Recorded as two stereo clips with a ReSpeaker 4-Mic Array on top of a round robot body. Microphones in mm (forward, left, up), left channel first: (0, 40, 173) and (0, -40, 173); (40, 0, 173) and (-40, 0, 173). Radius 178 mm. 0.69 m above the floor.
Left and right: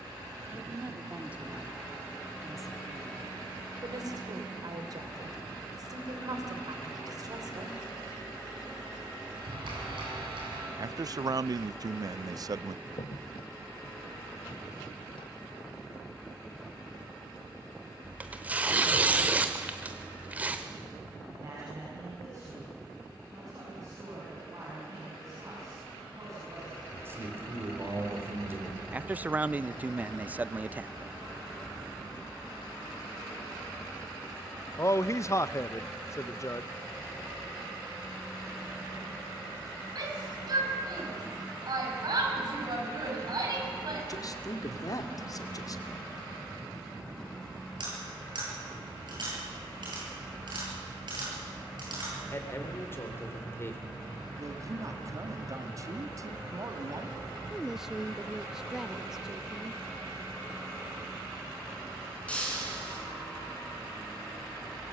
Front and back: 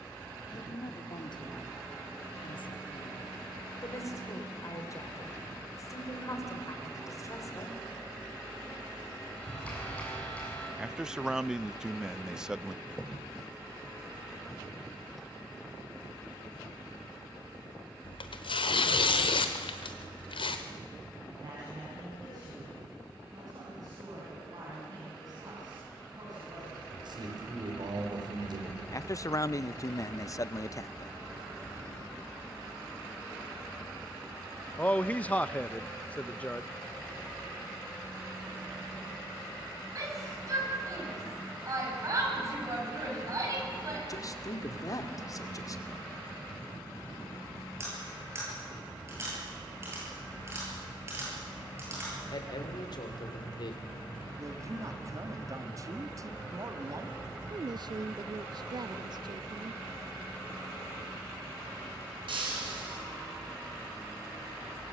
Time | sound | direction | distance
0.5 | a woman speaking | 30° right | 2.5 m
3.8 | a woman speaking | 50° right | 3 m
9.4 | a clap | 75° right | 6 m
10.8 | a man speaking | 100° right | 0.6 m
12.8 | a crack | 90° left | 1.0 m
18.0 | tearing paper | 15° right | 0.8 m
21.3 | a man speaking | 140° right | 6 m
26.9 | a man speaking | 150° right | 4 m
28.9 | a man speaking | 25° right | 0.6 m
34.8 | a man speaking | 65° left | 0.7 m
40.0 | a shout | 130° right | 7 m
44.1 | a man speaking | 45° left | 2 m
47.8 | cutlery clinking | 120° right | 9 m
52.3 | a man speaking | 30° left | 3 m
54.4 | a man speaking | 135° right | 2.0 m
57.5 | a woman speaking | 175° right | 0.6 m
62.3 | breaking glass | 165° left | 6 m